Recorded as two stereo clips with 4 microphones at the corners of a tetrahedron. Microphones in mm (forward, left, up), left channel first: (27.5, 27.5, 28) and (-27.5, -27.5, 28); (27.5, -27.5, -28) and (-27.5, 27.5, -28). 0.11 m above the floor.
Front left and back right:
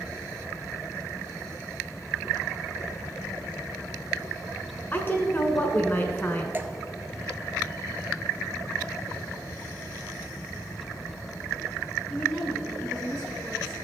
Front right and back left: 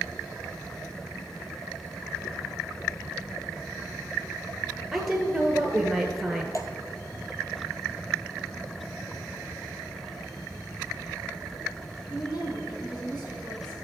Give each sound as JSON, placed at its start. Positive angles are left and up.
{"t": 4.9, "sound": "a woman speaking", "azimuth_deg": 45, "distance_m": 1.1}
{"t": 6.5, "sound": "dripping", "azimuth_deg": -75, "distance_m": 0.6}
{"t": 12.1, "sound": "a woman speaking", "azimuth_deg": -30, "distance_m": 3.0}